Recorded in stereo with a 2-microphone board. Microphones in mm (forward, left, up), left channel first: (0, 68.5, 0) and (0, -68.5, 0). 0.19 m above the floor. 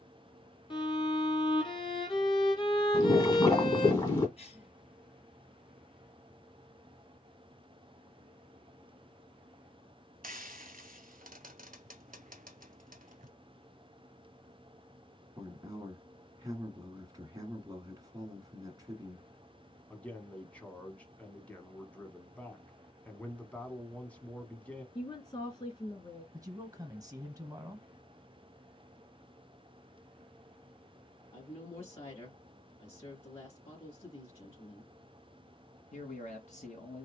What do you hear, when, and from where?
0.7 s a violin: 35° left (ahead or behind), 1.1 m
2.9 s boiling: 30° left (ahead or behind), 2.5 m
4.4 s a cough: 50° left (ahead or behind), 1.8 m
10.2 s frying: 80° right, 0.6 m
15.4 s a man speaking: 25° right (ahead or behind), 1.6 m
19.9 s a man speaking: 10° left (ahead or behind), 1.3 m
24.9 s a woman speaking: 35° left (ahead or behind), 2.5 m
26.3 s a man speaking: 20° right (ahead or behind), 1.3 m
31.3 s a woman speaking: 40° left (ahead or behind), 2.5 m
35.9 s a man speaking: 60° left (ahead or behind), 3 m